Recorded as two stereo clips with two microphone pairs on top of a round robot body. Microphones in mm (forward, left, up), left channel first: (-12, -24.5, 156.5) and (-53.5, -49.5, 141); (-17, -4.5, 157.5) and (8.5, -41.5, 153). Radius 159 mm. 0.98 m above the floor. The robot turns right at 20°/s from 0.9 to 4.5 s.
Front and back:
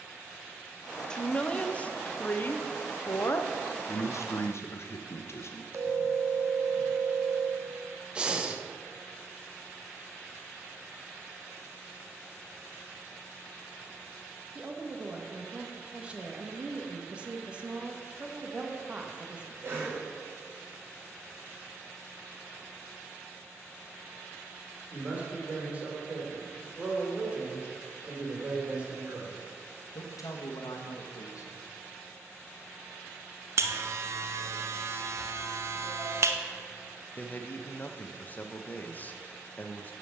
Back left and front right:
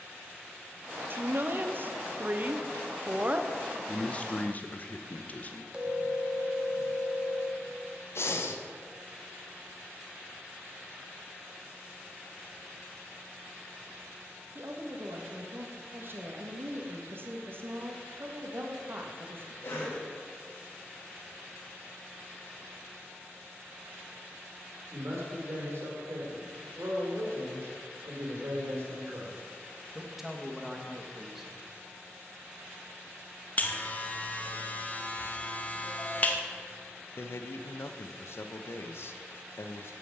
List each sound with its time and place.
1.1 s a woman speaking: 55° right, 1.0 m; by 3.5 s 10° right, 1.0 m
3.9 s a man speaking: 55° left, 0.8 m; by 5.6 s 70° left, 0.8 m
5.7 s a phone ringing: 120° right, 1.5 m
8.2 s breathing: 150° left, 1.0 m
14.6 s a woman speaking: 90° right, 1.7 m
19.6 s a cough: 160° left, 4.5 m
24.9 s a man speaking: 90° right, 3.5 m
29.9 s a woman speaking: 25° left, 1.2 m
33.6 s a buzzer: straight behind, 0.9 m
37.2 s a man speaking: 90° left, 0.7 m